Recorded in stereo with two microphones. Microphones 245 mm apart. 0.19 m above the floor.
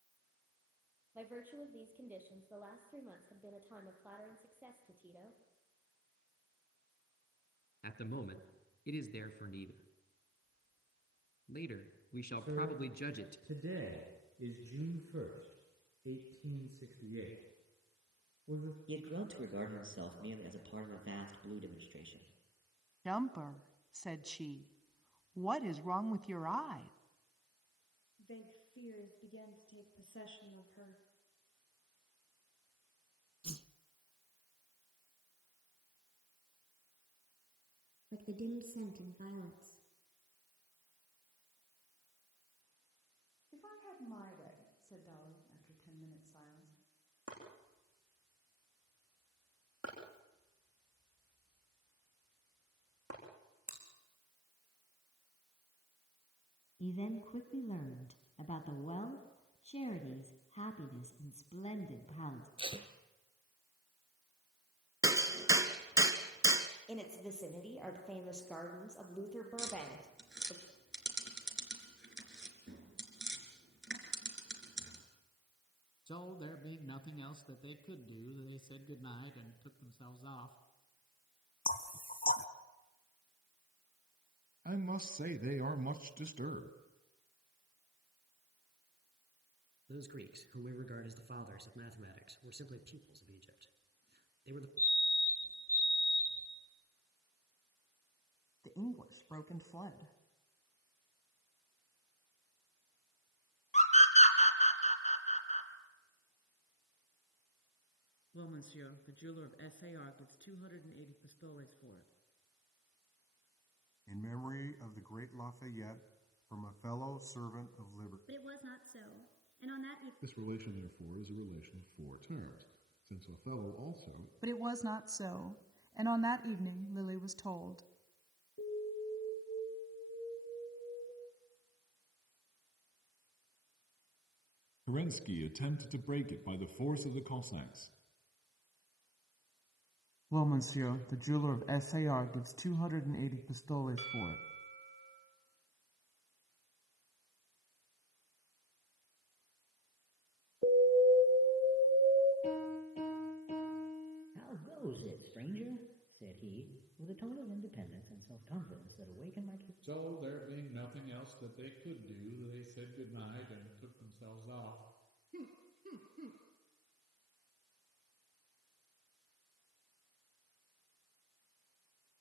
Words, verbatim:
By virtue of these conditions, the last three months have been a time of flattering success to Tito. At the moment, it is there for neither. Later, we shall Sir, probably judge it. Today is June first, eighteen sixty-eight. He had grown to regard himself merely as a part of a vast blue demonstration. Jumper, said she, what is wrong with your eye? Vague fears began to take possession of her. Like the dim scent in violets. If I had my way, said Dolly after ten minutes' silence. He then quickly learned about the wealth, charities, happiness, and splendid palace in its vicinity are the famous gardens of Luther Burbank. So, there being nothing else that they could do, they said goodnight and took themselves off. I must say they are much disturbed. Those Greeks, whom we regard as the fathers of mathematics, were simply pupils of Egypt. They were the... The English broke and fled. Well, monsieur, the jeweler of Essayart gets two hundred eighty pistoles for it. In memory of the great Lafayette, from a fellow servant of liberty. But it was not so. And on that... This relation, therefore, is a relation of four terms, since Othello also... But it was not so. And on that evening, Lily was told... Kerensky attempted to break it by the force of the Cossacks. Well, monsieur, the jeweler of Essayart gives two hundred eighty pistoles for it. How goes it, stranger? Said he, with a tone of independence and self-confidence that awakened my... So, there being nothing else that they could do, they said goodnight and took themselves off.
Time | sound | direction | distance
1.1 | a woman speaking | 10° right (ahead or behind) | 5 m
7.8 | a man speaking | 40° left (ahead or behind) | 1.9 m
12.4 | a man speaking | 65° right (ahead or behind) | 4 m
18.9 | a man speaking | 55° right (ahead or behind) | 4.5 m
23.1 | a woman speaking | 5° right (ahead or behind) | 1.1 m
28.2 | a woman speaking | 55° left (ahead or behind) | 4 m
33.4 | a whoosh | 25° right (ahead or behind) | 0.7 m
38.1 | a woman speaking | 35° right (ahead or behind) | 2.5 m
43.5 | a woman speaking | 15° left (ahead or behind) | 10 m
47.3 | chopping | 70° right (ahead or behind) | 9.5 m
53.7 | chewing | 35° right (ahead or behind) | 4.5 m
56.8 | a woman speaking | 25° left (ahead or behind) | 1.6 m
62.6 | tape being pulled | 20° right (ahead or behind) | 1.8 m
65.0 | hammering | 15° right (ahead or behind) | 1.8 m
66.9 | a woman speaking | 5° left (ahead or behind) | 5 m
69.6 | tapping | 50° right (ahead or behind) | 4 m
76.1 | a man speaking | 20° left (ahead or behind) | 1.8 m
81.7 | knocking | 40° left (ahead or behind) | 1.2 m
84.7 | a man speaking | 40° right (ahead or behind) | 1.4 m
89.9 | a man speaking | 45° right (ahead or behind) | 2.5 m
94.8 | a fire alarm | 65° left (ahead or behind) | 7.5 m
98.6 | a woman speaking | 15° left (ahead or behind) | 1.3 m
103.7 | a scream | 30° left (ahead or behind) | 2.5 m
108.3 | a woman speaking | 50° left (ahead or behind) | 2.5 m
114.1 | a man speaking | 10° left (ahead or behind) | 1.3 m
118.3 | a woman speaking | 50° right (ahead or behind) | 2.5 m
120.2 | a man speaking | 40° right (ahead or behind) | 1.6 m
124.4 | a woman speaking | 15° right (ahead or behind) | 1.0 m
128.6 | an alarm | 75° left (ahead or behind) | 8 m
134.9 | a man speaking | 35° left (ahead or behind) | 1.5 m
140.3 | a woman speaking | 15° left (ahead or behind) | 1.0 m
144.0 | a bell | 60° right (ahead or behind) | 4 m
150.6 | an alarm | 45° right (ahead or behind) | 1.6 m
152.4 | a piano | 30° left (ahead or behind) | 5.5 m
154.3 | a man speaking | 5° right (ahead or behind) | 5 m
159.8 | a man speaking | 50° right (ahead or behind) | 4.5 m
165.3 | laughter | 35° right (ahead or behind) | 2.5 m